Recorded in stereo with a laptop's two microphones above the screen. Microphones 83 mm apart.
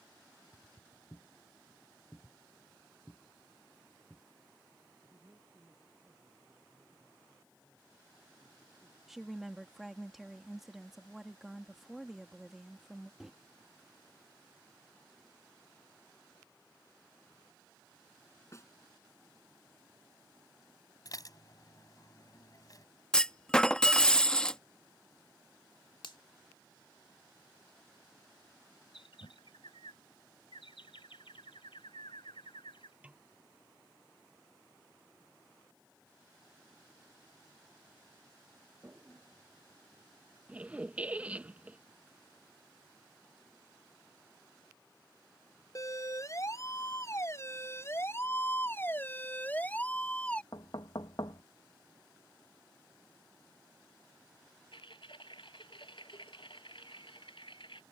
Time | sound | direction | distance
0.5 | footsteps | 25° left (ahead or behind) | ?
5.0 | a woman speaking | 30° right (ahead or behind) | ?
9.1 | a woman speaking | centre (ahead or behind) | ?
13.2 | a microwave | 5° right (ahead or behind) | ?
18.5 | a snare drum | 35° left (ahead or behind) | ?
21.1 | dishes clattering | 45° left (ahead or behind) | ?
23.1 | a clunk | 10° left (ahead or behind) | ?
26.0 | a finger snap | 75° left (ahead or behind) | ?
28.9 | a bird | 90° left | ?
33.0 | a snare drum | 15° right (ahead or behind) | ?
38.8 | a toilet flushing | 30° right (ahead or behind) | ?
40.5 | a squeak | 15° right (ahead or behind) | ?
45.8 | a siren | 45° left (ahead or behind) | ?
50.5 | knocking | 60° left (ahead or behind) | ?
54.7 | typing on a keyboard | 80° left | ?